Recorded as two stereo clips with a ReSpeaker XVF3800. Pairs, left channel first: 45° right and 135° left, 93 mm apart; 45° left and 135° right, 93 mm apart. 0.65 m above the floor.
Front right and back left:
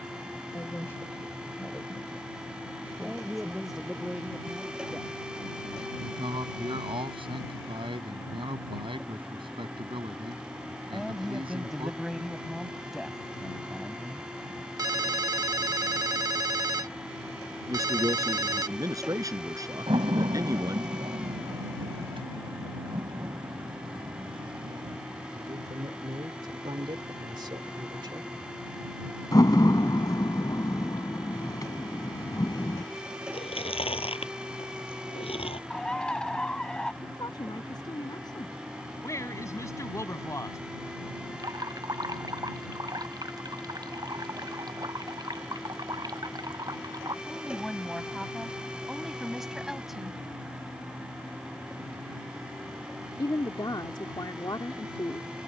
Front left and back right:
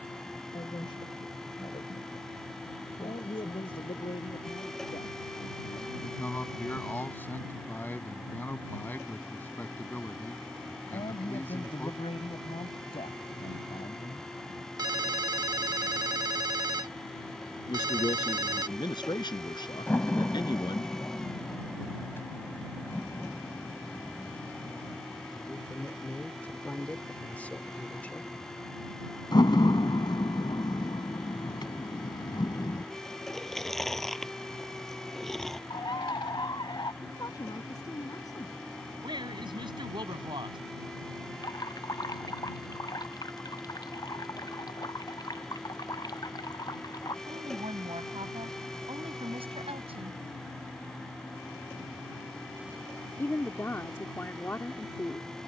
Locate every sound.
0.5 s a woman speaking: 15° left; by 4.0 s 50° left
3.0 s a man speaking: 55° left
6.0 s a man speaking: 115° left
10.9 s a man speaking: 45° left
14.8 s a ringtone: straight behind
17.7 s a man speaking: 85° left
19.9 s a door slam: 110° left
25.4 s a man speaking: 115° left
29.3 s a door slam: 5° left
33.3 s chewing: 40° right
35.7 s a bird: 35° left
37.0 s a woman speaking: 5° right
39.0 s a woman speaking: 100° right
41.4 s dripping: 90° left
47.3 s a woman speaking: 135° right
53.2 s a woman speaking: 15° right